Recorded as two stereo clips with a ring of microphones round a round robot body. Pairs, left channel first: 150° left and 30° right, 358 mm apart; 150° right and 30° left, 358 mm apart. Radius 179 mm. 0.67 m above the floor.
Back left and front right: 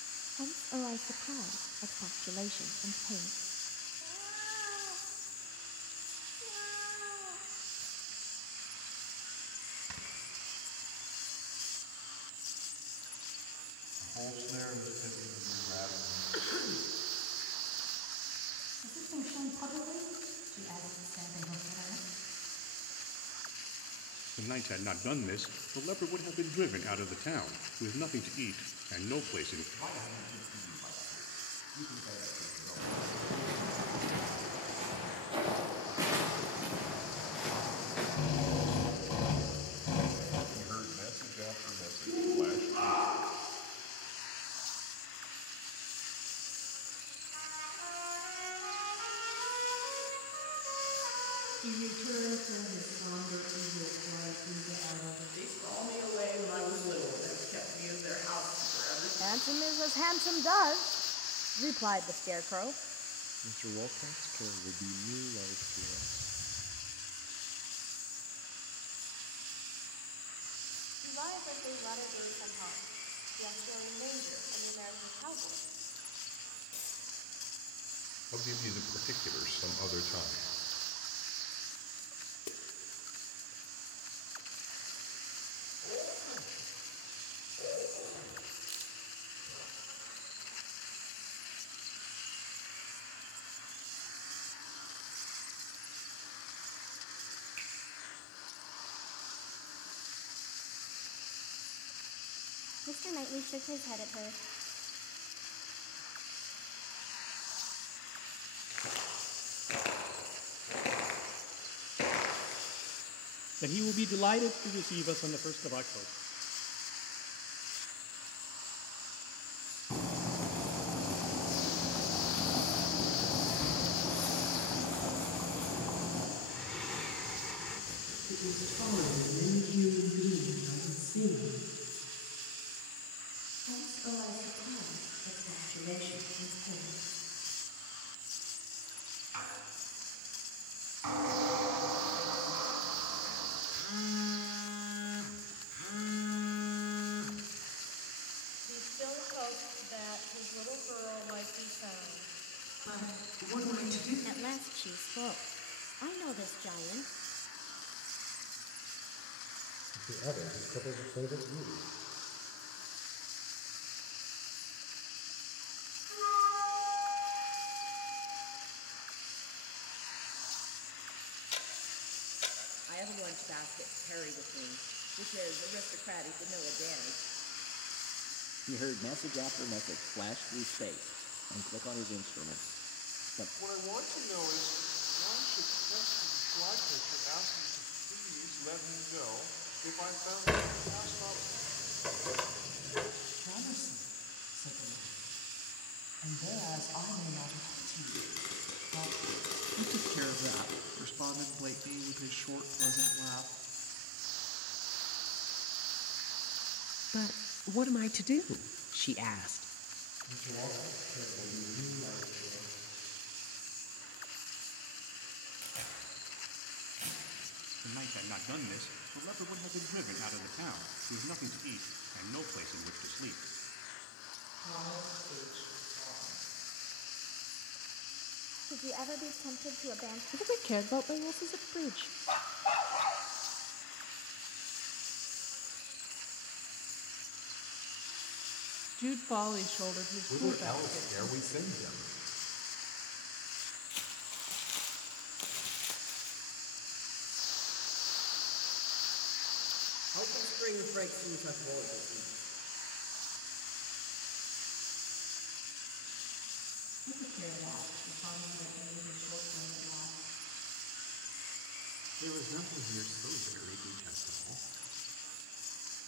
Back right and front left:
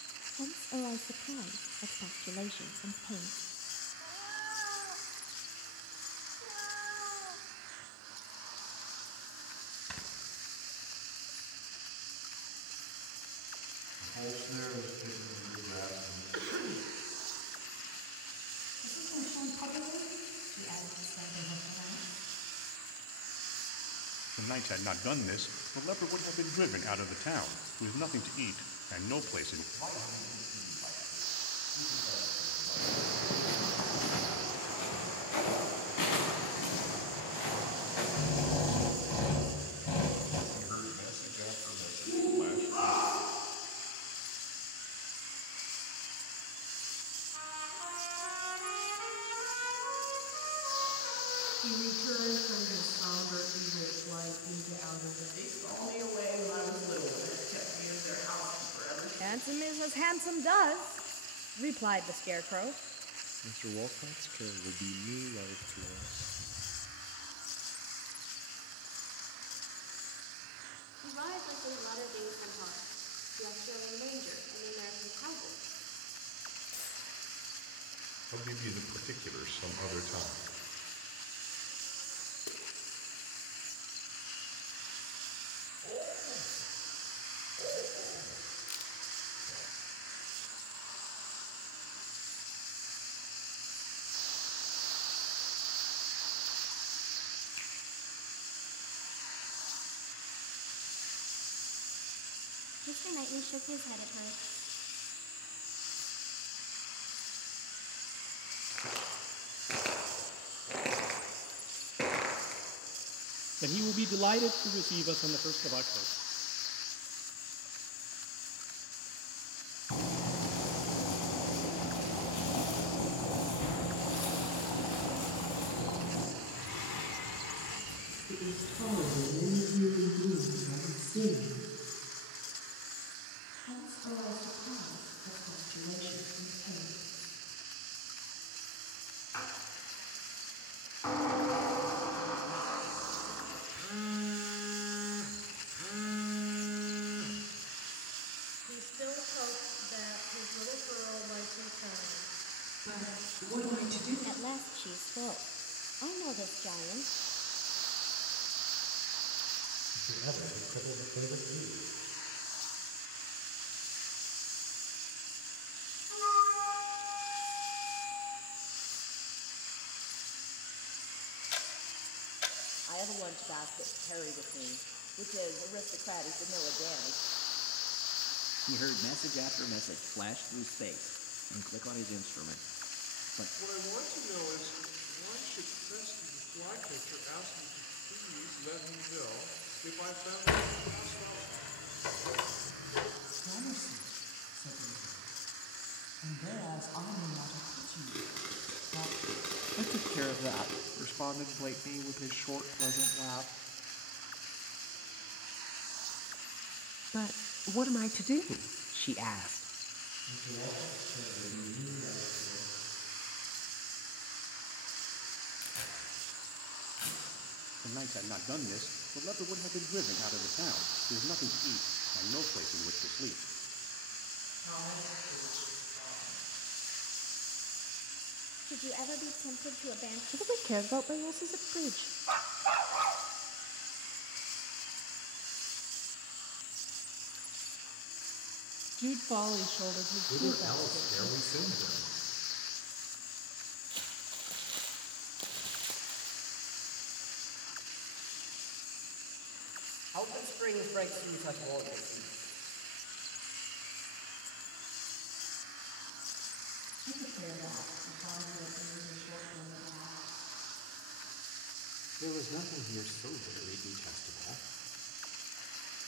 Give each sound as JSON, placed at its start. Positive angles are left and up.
{"t": 0.4, "sound": "a woman speaking", "azimuth_deg": -110, "distance_m": 0.7}
{"t": 4.0, "sound": "a cat meowing", "azimuth_deg": 45, "distance_m": 2.0}
{"t": 9.9, "sound": "snoring", "azimuth_deg": -60, "distance_m": 4.0}
{"t": 14.0, "sound": "a man speaking", "azimuth_deg": -15, "distance_m": 4.5}
{"t": 16.3, "sound": "a cough", "azimuth_deg": 90, "distance_m": 4.0}
{"t": 18.8, "sound": "a woman speaking", "azimuth_deg": -115, "distance_m": 4.5}
{"t": 24.4, "sound": "a man speaking", "azimuth_deg": -145, "distance_m": 1.1}
{"t": 29.7, "sound": "a man speaking", "azimuth_deg": -165, "distance_m": 4.5}
{"t": 32.8, "sound": "footsteps", "azimuth_deg": -85, "distance_m": 8.0}
{"t": 38.1, "sound": "a drill", "azimuth_deg": -175, "distance_m": 4.0}
{"t": 40.5, "sound": "a man speaking", "azimuth_deg": -115, "distance_m": 3.0}
{"t": 42.1, "sound": "a shout", "azimuth_deg": -95, "distance_m": 9.0}
{"t": 47.3, "sound": "a trumpet", "azimuth_deg": -45, "distance_m": 7.0}
{"t": 51.6, "sound": "a woman speaking", "azimuth_deg": -100, "distance_m": 5.5}
{"t": 55.3, "sound": "a man speaking", "azimuth_deg": 165, "distance_m": 9.0}
{"t": 59.2, "sound": "a woman speaking", "azimuth_deg": 40, "distance_m": 0.5}
{"t": 63.4, "sound": "a man speaking", "azimuth_deg": 0, "distance_m": 0.5}
{"t": 65.6, "sound": "tapping", "azimuth_deg": -65, "distance_m": 9.0}
{"t": 71.0, "sound": "a woman speaking", "azimuth_deg": -25, "distance_m": 2.5}
{"t": 76.7, "sound": "a dropped coin", "azimuth_deg": -150, "distance_m": 9.0}
{"t": 78.3, "sound": "a man speaking", "azimuth_deg": 90, "distance_m": 2.5}
{"t": 82.5, "sound": "a snare drum", "azimuth_deg": -175, "distance_m": 2.0}
{"t": 85.8, "sound": "a zipper", "azimuth_deg": 100, "distance_m": 1.7}
{"t": 88.7, "sound": "a crack", "azimuth_deg": -85, "distance_m": 2.5}
{"t": 97.6, "sound": "a finger snap", "azimuth_deg": -75, "distance_m": 6.5}
{"t": 102.9, "sound": "a woman speaking", "azimuth_deg": 70, "distance_m": 1.2}
{"t": 108.7, "sound": "a crack", "azimuth_deg": 120, "distance_m": 6.0}
{"t": 113.6, "sound": "a man speaking", "azimuth_deg": 90, "distance_m": 0.6}
{"t": 119.9, "sound": "boiling", "azimuth_deg": -125, "distance_m": 5.5}
{"t": 126.4, "sound": "breathing", "azimuth_deg": -120, "distance_m": 2.5}
{"t": 128.3, "sound": "a woman speaking", "azimuth_deg": 135, "distance_m": 8.5}
{"t": 133.6, "sound": "a woman speaking", "azimuth_deg": 165, "distance_m": 8.0}
{"t": 139.3, "sound": "a squeak", "azimuth_deg": -70, "distance_m": 4.0}
{"t": 143.7, "sound": "a phone buzzing", "azimuth_deg": 115, "distance_m": 3.0}
{"t": 148.7, "sound": "a woman speaking", "azimuth_deg": -30, "distance_m": 3.0}
{"t": 152.8, "sound": "a woman speaking", "azimuth_deg": 105, "distance_m": 7.5}
{"t": 154.2, "sound": "a woman speaking", "azimuth_deg": 150, "distance_m": 1.1}
{"t": 159.9, "sound": "a man speaking", "azimuth_deg": 65, "distance_m": 2.5}
{"t": 166.1, "sound": "a flute", "azimuth_deg": 175, "distance_m": 9.0}
{"t": 171.5, "sound": "ticking", "azimuth_deg": -135, "distance_m": 1.7}
{"t": 172.9, "sound": "a woman speaking", "azimuth_deg": -80, "distance_m": 1.1}
{"t": 178.7, "sound": "a man speaking", "azimuth_deg": -140, "distance_m": 0.8}
{"t": 183.6, "sound": "a man speaking", "azimuth_deg": 155, "distance_m": 2.5}
{"t": 190.5, "sound": "a sliding door", "azimuth_deg": -120, "distance_m": 1.3}
{"t": 193.4, "sound": "a woman speaking", "azimuth_deg": 135, "distance_m": 4.5}
{"t": 198.1, "sound": "a pop", "azimuth_deg": 125, "distance_m": 5.0}
{"t": 199.8, "sound": "a woman speaking", "azimuth_deg": -70, "distance_m": 1.3}
{"t": 202.8, "sound": "a bicycle bell", "azimuth_deg": 95, "distance_m": 3.5}
{"t": 207.1, "sound": "a woman speaking", "azimuth_deg": 130, "distance_m": 0.5}
{"t": 210.3, "sound": "a man speaking", "azimuth_deg": 145, "distance_m": 6.0}
{"t": 215.6, "sound": "tearing paper", "azimuth_deg": -100, "distance_m": 5.0}
{"t": 217.8, "sound": "a man speaking", "azimuth_deg": -45, "distance_m": 1.2}
{"t": 224.6, "sound": "a woman speaking", "azimuth_deg": -135, "distance_m": 9.5}
{"t": 228.7, "sound": "a woman speaking", "azimuth_deg": -105, "distance_m": 1.1}
{"t": 230.3, "sound": "a woman speaking", "azimuth_deg": 95, "distance_m": 0.5}
{"t": 232.3, "sound": "a dog barking", "azimuth_deg": 75, "distance_m": 1.5}
{"t": 239.0, "sound": "a woman speaking", "azimuth_deg": 65, "distance_m": 0.9}
{"t": 240.3, "sound": "a man speaking", "azimuth_deg": 160, "distance_m": 3.0}
{"t": 243.9, "sound": "crumpling", "azimuth_deg": 105, "distance_m": 3.5}
{"t": 250.1, "sound": "a man speaking", "azimuth_deg": 25, "distance_m": 2.5}
{"t": 257.1, "sound": "a woman speaking", "azimuth_deg": 105, "distance_m": 6.5}
{"t": 262.2, "sound": "a man speaking", "azimuth_deg": -80, "distance_m": 2.0}